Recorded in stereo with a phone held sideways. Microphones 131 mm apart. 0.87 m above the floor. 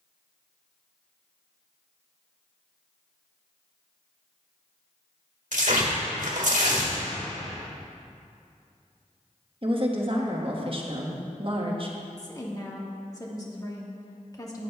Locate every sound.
5.5 s tearing paper: 75° right (ahead or behind), 1.6 m
9.6 s a woman speaking: 40° right (ahead or behind), 1.2 m
12.2 s a woman speaking: 25° left (ahead or behind), 1.4 m